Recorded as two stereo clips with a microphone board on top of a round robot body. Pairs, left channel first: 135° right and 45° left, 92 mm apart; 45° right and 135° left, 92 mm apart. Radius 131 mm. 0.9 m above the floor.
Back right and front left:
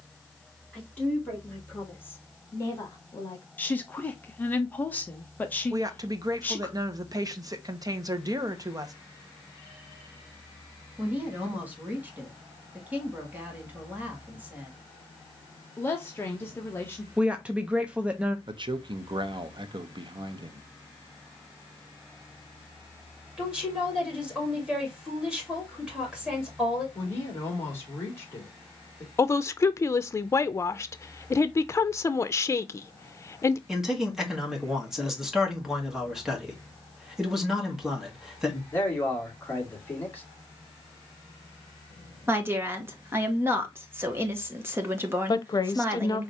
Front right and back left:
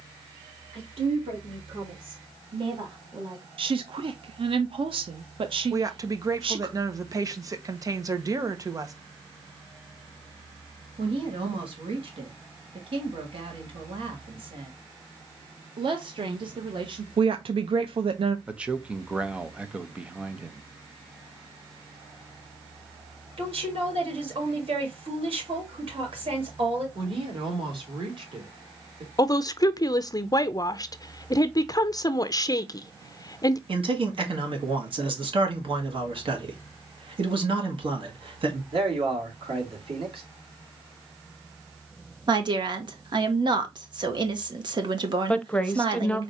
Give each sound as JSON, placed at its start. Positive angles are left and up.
{"t": 0.7, "sound": "a woman speaking", "azimuth_deg": 150, "distance_m": 3.5}
{"t": 3.6, "sound": "a woman speaking", "azimuth_deg": 155, "distance_m": 0.7}
{"t": 5.7, "sound": "a woman speaking", "azimuth_deg": 90, "distance_m": 1.0}
{"t": 11.0, "sound": "a woman speaking", "azimuth_deg": 120, "distance_m": 1.8}
{"t": 15.8, "sound": "a woman speaking", "azimuth_deg": 160, "distance_m": 0.9}
{"t": 17.2, "sound": "a woman speaking", "azimuth_deg": 125, "distance_m": 0.5}
{"t": 18.5, "sound": "a man speaking", "azimuth_deg": 60, "distance_m": 0.9}
{"t": 23.4, "sound": "a woman speaking", "azimuth_deg": 130, "distance_m": 2.5}
{"t": 26.9, "sound": "a woman speaking", "azimuth_deg": 165, "distance_m": 2.5}
{"t": 29.2, "sound": "a woman speaking", "azimuth_deg": -80, "distance_m": 0.5}
{"t": 33.7, "sound": "a man speaking", "azimuth_deg": 130, "distance_m": 1.8}
{"t": 38.7, "sound": "a man speaking", "azimuth_deg": 155, "distance_m": 2.0}
{"t": 42.3, "sound": "a woman speaking", "azimuth_deg": 110, "distance_m": 1.3}
{"t": 45.3, "sound": "a woman speaking", "azimuth_deg": -115, "distance_m": 0.8}